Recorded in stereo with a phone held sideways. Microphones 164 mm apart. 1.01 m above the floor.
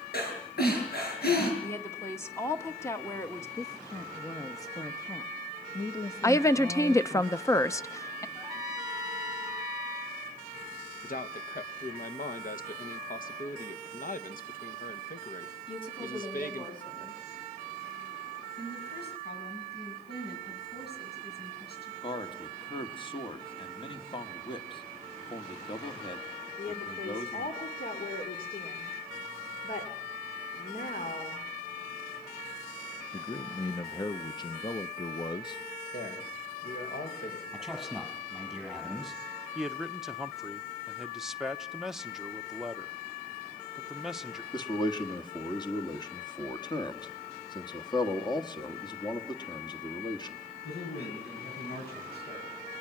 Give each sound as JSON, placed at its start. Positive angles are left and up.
{"t": 0.1, "sound": "breathing", "side_deg": 75, "distance_m": 6.0}
{"t": 1.6, "sound": "a woman speaking", "side_deg": 15, "distance_m": 1.7}
{"t": 3.6, "sound": "a woman speaking", "side_deg": 20, "distance_m": 0.9}
{"t": 6.2, "sound": "a woman speaking", "side_deg": 20, "distance_m": 0.6}
{"t": 8.3, "sound": "a trumpet", "side_deg": -20, "distance_m": 1.8}
{"t": 11.0, "sound": "a man speaking", "side_deg": 55, "distance_m": 1.1}
{"t": 15.7, "sound": "a woman speaking", "side_deg": 30, "distance_m": 7.0}
{"t": 18.6, "sound": "a woman speaking", "side_deg": 80, "distance_m": 7.0}
{"t": 22.0, "sound": "a man speaking", "side_deg": 30, "distance_m": 1.8}
{"t": 26.6, "sound": "a woman speaking", "side_deg": 60, "distance_m": 3.0}
{"t": 33.1, "sound": "a man speaking", "side_deg": 25, "distance_m": 0.6}
{"t": 35.9, "sound": "a man speaking", "side_deg": 70, "distance_m": 5.5}
{"t": 37.5, "sound": "a man speaking", "side_deg": 0, "distance_m": 7.0}
{"t": 39.5, "sound": "a man speaking", "side_deg": -5, "distance_m": 0.8}
{"t": 44.5, "sound": "a man speaking", "side_deg": 25, "distance_m": 1.7}
{"t": 50.6, "sound": "a man speaking", "side_deg": 80, "distance_m": 8.0}